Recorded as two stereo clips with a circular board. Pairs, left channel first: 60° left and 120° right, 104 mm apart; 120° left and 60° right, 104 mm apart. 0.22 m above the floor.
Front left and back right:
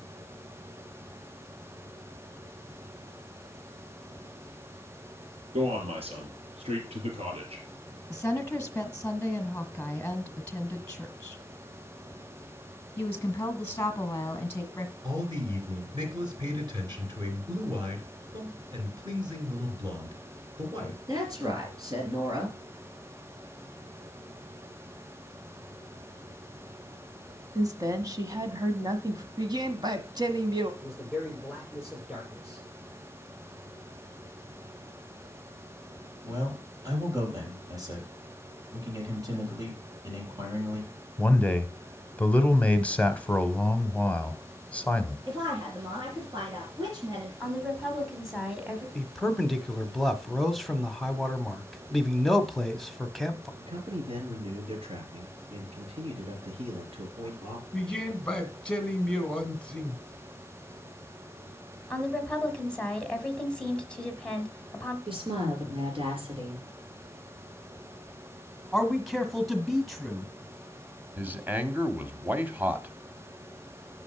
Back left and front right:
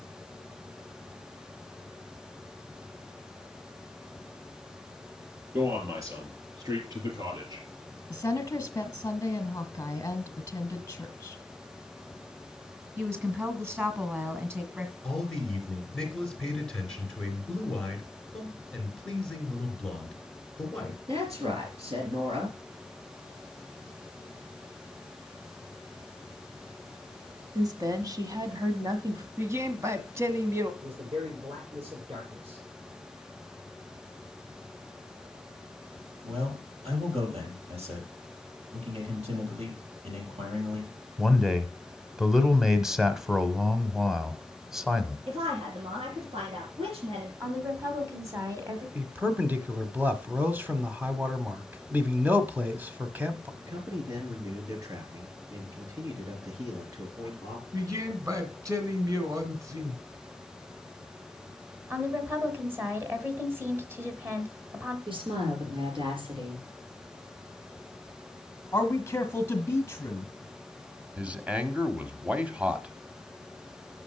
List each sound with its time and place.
5.5 s a man speaking: 125° right, 4 m; by 7.7 s 105° right, 4 m
8.1 s a woman speaking: 120° left, 1.2 m
13.0 s a woman speaking: straight ahead, 1.9 m
15.0 s a man speaking: 155° right, 3.5 m
21.1 s a woman speaking: 70° right, 3.5 m
27.6 s a woman speaking: 90° right, 1.3 m
29.4 s a man speaking: 105° right, 1.3 m
30.8 s a man speaking: 35° right, 6.5 m
36.2 s a man speaking: 65° right, 6 m
41.2 s a man speaking: 15° left, 1.0 m
45.3 s a woman speaking: 70° right, 5 m
47.4 s a woman speaking: 35° right, 1.9 m
49.0 s a man speaking: 25° right, 1.0 m
53.6 s a man speaking: 110° right, 4 m
57.7 s a man speaking: 15° right, 2 m
61.9 s a woman speaking: 15° right, 1.7 m
65.1 s a woman speaking: 90° right, 5 m
68.7 s a man speaking: 150° left, 1.6 m
71.2 s a man speaking: 105° right, 1.0 m